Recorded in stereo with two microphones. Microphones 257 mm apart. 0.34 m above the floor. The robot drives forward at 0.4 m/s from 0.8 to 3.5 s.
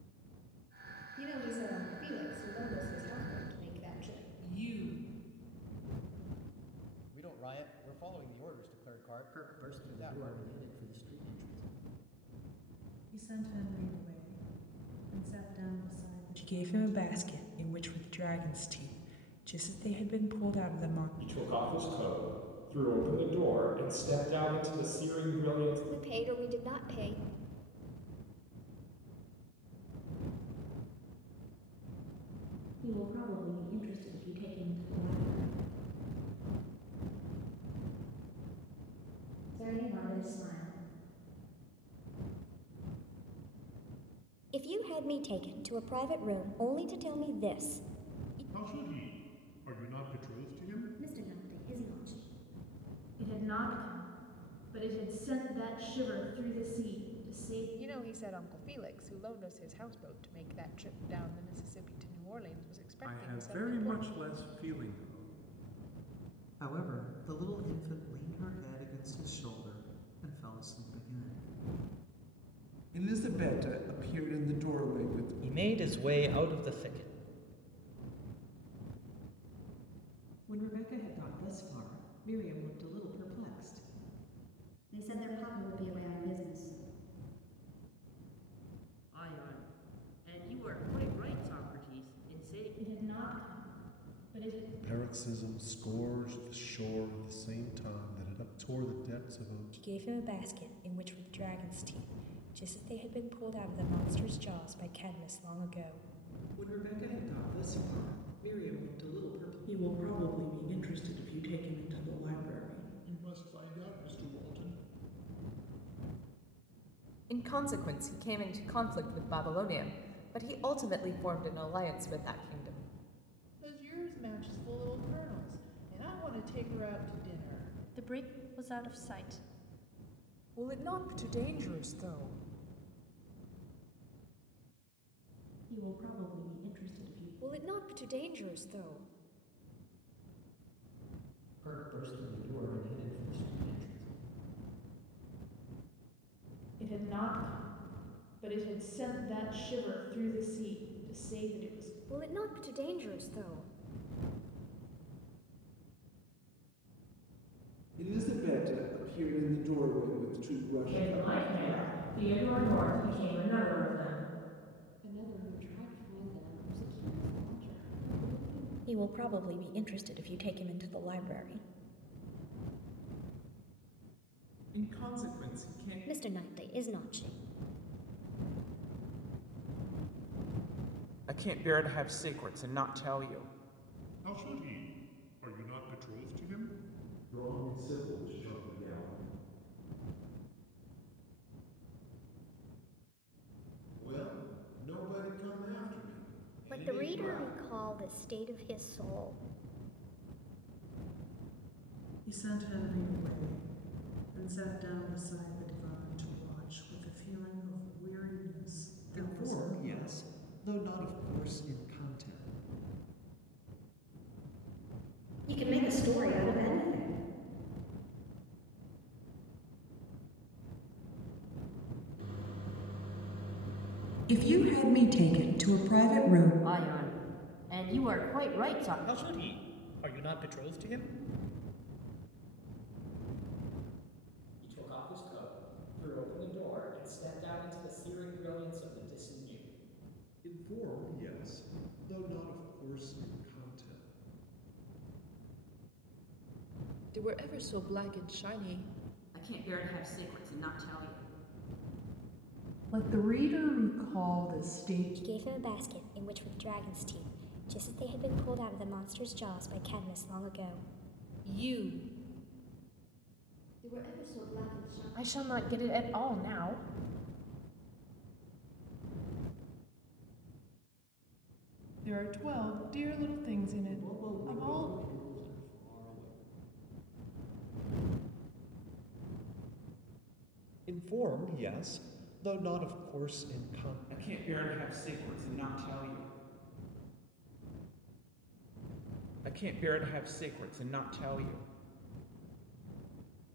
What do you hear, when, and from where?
1.2 s a woman speaking: 30° right (ahead or behind), 7 m
4.4 s a woman speaking: 80° left, 6 m
7.1 s a man speaking: 25° left (ahead or behind), 1.3 m
9.3 s a man speaking: 60° right (ahead or behind), 4 m
13.1 s a woman speaking: 40° right (ahead or behind), 2.5 m
16.4 s a woman speaking: 50° left (ahead or behind), 1.3 m
21.2 s a man speaking: 70° right (ahead or behind), 7 m
25.9 s a woman speaking: 25° right (ahead or behind), 1.2 m
32.8 s a woman speaking: 35° right (ahead or behind), 3 m
39.5 s a woman speaking: 20° left (ahead or behind), 8.5 m
44.5 s a woman speaking: 25° right (ahead or behind), 1.1 m
48.5 s a man speaking: 60° left (ahead or behind), 2.5 m
51.0 s a woman speaking: 35° right (ahead or behind), 5 m
53.2 s a woman speaking: 60° right (ahead or behind), 4 m
57.8 s a woman speaking: 5° right (ahead or behind), 1.3 m
63.0 s a man speaking: 50° right (ahead or behind), 3 m
66.6 s a man speaking: 10° left (ahead or behind), 3.5 m
72.9 s a woman speaking: 45° right (ahead or behind), 2 m
75.4 s a man speaking: 30° right (ahead or behind), 1.4 m
80.5 s a woman speaking: 65° left (ahead or behind), 2.5 m
84.9 s a woman speaking: 60° left (ahead or behind), 3.5 m
89.1 s a man speaking: 75° left (ahead or behind), 3.5 m
92.8 s a woman speaking: 50° right (ahead or behind), 7.5 m
94.7 s a man speaking: 45° left (ahead or behind), 1.5 m
99.7 s a woman speaking: 30° right (ahead or behind), 1.4 m
106.6 s a woman speaking: 75° left (ahead or behind), 5 m
109.7 s a woman speaking: 50° left (ahead or behind), 5.5 m
113.0 s a man speaking: 20° right (ahead or behind), 4 m
117.3 s a woman speaking: 15° left (ahead or behind), 1.2 m
123.6 s a woman speaking: 25° right (ahead or behind), 1.4 m
128.0 s a woman speaking: centre (ahead or behind), 2 m
130.6 s a woman speaking: 15° right (ahead or behind), 1.4 m
135.7 s a woman speaking: 55° right (ahead or behind), 1.8 m
137.4 s a woman speaking: 30° right (ahead or behind), 1.1 m
141.6 s a man speaking: 75° right (ahead or behind), 9 m
146.8 s a woman speaking: centre (ahead or behind), 7.5 m
152.1 s a woman speaking: 5° right (ahead or behind), 1.3 m
158.0 s a woman speaking: 50° right (ahead or behind), 6.5 m
160.9 s a woman speaking: 55° left (ahead or behind), 9.5 m
165.0 s a woman speaking: 75° right (ahead or behind), 8.5 m
168.9 s a woman speaking: 35° right (ahead or behind), 1.2 m
174.7 s a woman speaking: 70° right (ahead or behind), 4.5 m
176.1 s a woman speaking: 30° left (ahead or behind), 1.1 m
181.3 s a woman speaking: 15° right (ahead or behind), 1.0 m
184.2 s a man speaking: 55° right (ahead or behind), 3.5 m
187.3 s a man speaking: 70° left (ahead or behind), 8.5 m
194.0 s a man speaking: 70° left (ahead or behind), 7.5 m
196.7 s a woman speaking: 5° right (ahead or behind), 1.0 m
202.3 s a woman speaking: 70° left (ahead or behind), 5 m
209.2 s a man speaking: 45° left (ahead or behind), 2.5 m
215.5 s a woman speaking: 50° right (ahead or behind), 7 m
222.2 s a microwave: 35° right (ahead or behind), 4.5 m
224.3 s a woman speaking: 55° left (ahead or behind), 3 m
226.6 s a man speaking: 15° right (ahead or behind), 3 m
229.1 s a man speaking: 40° left (ahead or behind), 1.7 m
234.6 s a man speaking: 50° left (ahead or behind), 9 m
240.4 s a man speaking: 35° left (ahead or behind), 4.5 m
247.1 s a woman speaking: 35° right (ahead or behind), 1.0 m
249.3 s a woman speaking: 15° left (ahead or behind), 4 m
252.9 s a woman speaking: 10° right (ahead or behind), 1.7 m
255.2 s a woman speaking: 20° right (ahead or behind), 1.0 m
261.4 s a woman speaking: 25° right (ahead or behind), 1.1 m
263.8 s a woman speaking: 10° left (ahead or behind), 7.5 m
265.1 s a woman speaking: 15° right (ahead or behind), 1.5 m
272.1 s a woman speaking: 30° right (ahead or behind), 2 m
273.9 s a man speaking: 30° left (ahead or behind), 4 m
280.9 s a man speaking: 30° right (ahead or behind), 1.6 m
284.1 s a woman speaking: 30° right (ahead or behind), 5 m
289.4 s a woman speaking: 35° right (ahead or behind), 1.0 m